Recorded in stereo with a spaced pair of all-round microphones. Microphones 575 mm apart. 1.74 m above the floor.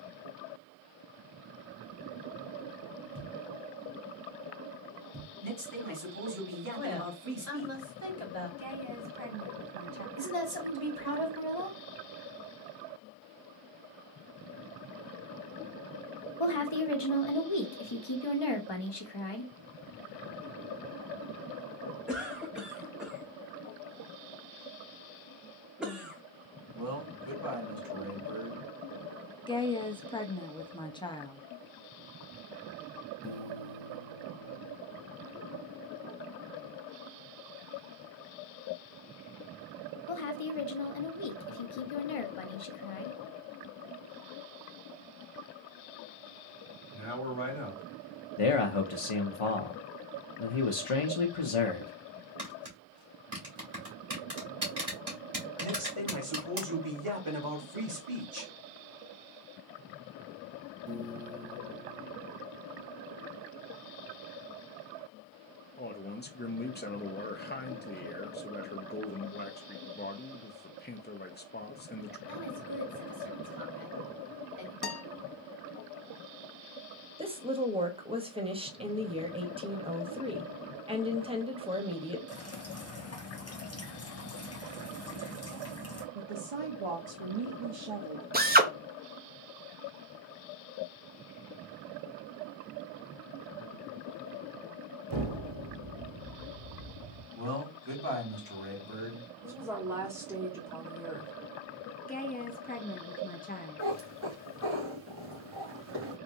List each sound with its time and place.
3.1 s a thud: 50° right (ahead or behind), 1.5 m
5.4 s a man speaking: 30° right (ahead or behind), 2.5 m
6.7 s a woman speaking: 25° right (ahead or behind), 2 m
8.6 s a woman speaking: 75° right (ahead or behind), 2 m
10.2 s a woman speaking: 40° right (ahead or behind), 2 m
16.4 s a woman speaking: 45° left (ahead or behind), 0.8 m
22.1 s a cough: centre (ahead or behind), 0.6 m
26.7 s a man speaking: 35° right (ahead or behind), 1.7 m
29.5 s a woman speaking: 10° left (ahead or behind), 0.6 m
33.2 s a piano: 50° left (ahead or behind), 1.6 m
40.1 s a woman speaking: 70° left (ahead or behind), 0.7 m
46.9 s a man speaking: 50° right (ahead or behind), 2 m
48.4 s a man speaking: 65° left (ahead or behind), 0.6 m
52.4 s tapping: 75° right (ahead or behind), 1.9 m
55.6 s a man speaking: 60° right (ahead or behind), 1.5 m
60.9 s a piano: 25° right (ahead or behind), 1.4 m
65.8 s a man speaking: 20° left (ahead or behind), 0.6 m
72.3 s a woman speaking: 35° right (ahead or behind), 2.5 m
74.8 s a guitar: 45° left (ahead or behind), 0.6 m
77.2 s a woman speaking: 10° right (ahead or behind), 0.9 m
82.3 s dripping: 25° left (ahead or behind), 0.8 m
86.2 s a woman speaking: 65° right (ahead or behind), 0.7 m
88.3 s a drill: 15° right (ahead or behind), 0.6 m
95.1 s an explosion: 45° right (ahead or behind), 0.7 m
97.3 s a man speaking: 20° right (ahead or behind), 2.5 m
99.4 s a woman speaking: 5° right (ahead or behind), 1.6 m
102.1 s a woman speaking: 15° left (ahead or behind), 0.6 m
103.8 s a cat meowing: 20° right (ahead or behind), 1.3 m